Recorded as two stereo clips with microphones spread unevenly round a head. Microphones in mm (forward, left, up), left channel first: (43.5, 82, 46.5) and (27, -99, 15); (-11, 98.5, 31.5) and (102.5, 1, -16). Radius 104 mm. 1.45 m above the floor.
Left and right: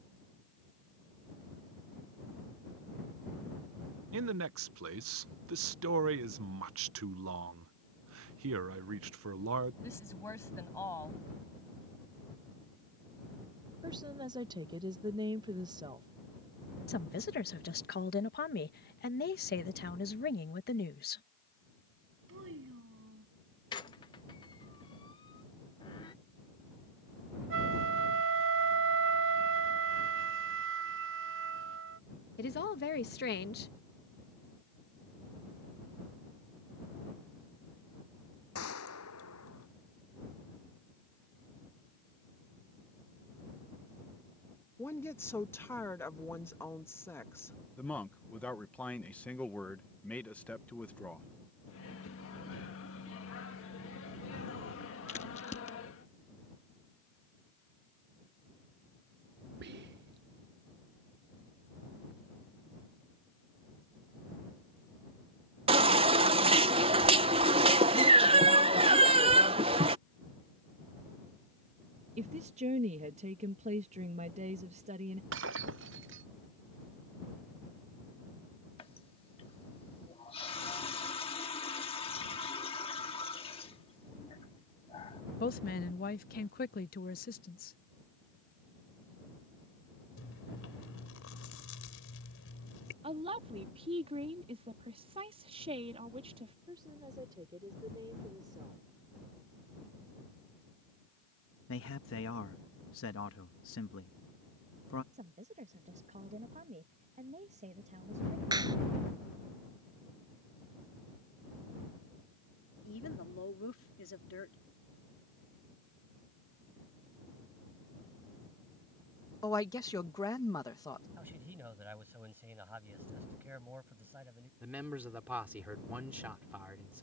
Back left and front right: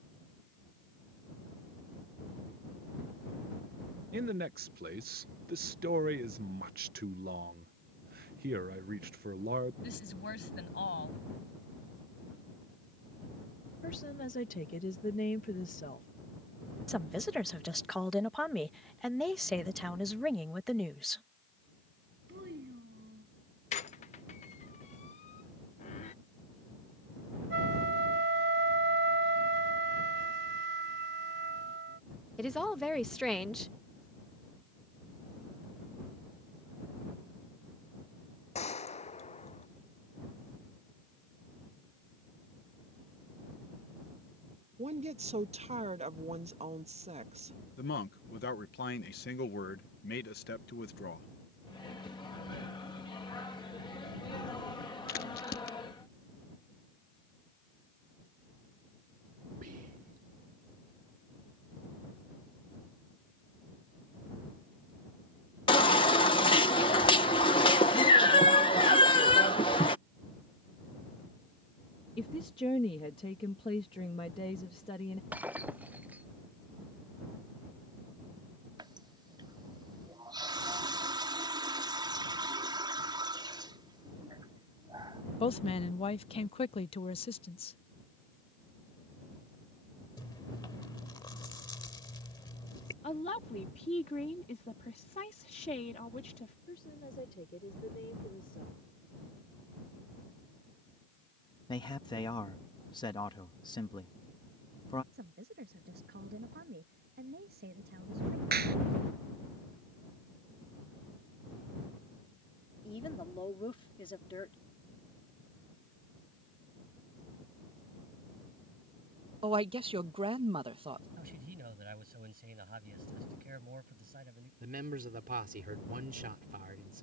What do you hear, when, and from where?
4.1 s a man speaking: 95° right
9.8 s a woman speaking: 160° left
13.8 s a woman speaking: 165° right
16.9 s a woman speaking: 50° left
22.3 s a child speaking: 85° right
23.7 s a squeak: 145° left
27.5 s a flute: 80° right
32.4 s a woman speaking: 55° left
38.5 s a gunshot: 100° left
44.8 s a woman speaking: 10° left
47.8 s a man speaking: 170° left
51.7 s a microwave: 80° left
55.1 s a crack: 140° left
59.6 s whispering: 75° right
65.7 s a baby crying: 165° right
72.2 s a woman speaking: 150° right
75.3 s breaking glass: 125° right
78.8 s a running tap: 25° left
85.4 s a woman speaking: 115° left
90.2 s chewing: 80° left
93.0 s a woman speaking: 160° right
96.7 s a woman speaking: 170° right
101.7 s a man speaking: 80° left
105.1 s a woman speaking: 45° right
108.5 s a clap: 25° right
112.8 s a woman speaking: 80° left
119.4 s a woman speaking: 15° left
121.2 s a man speaking: 15° right
124.6 s a man speaking: 10° right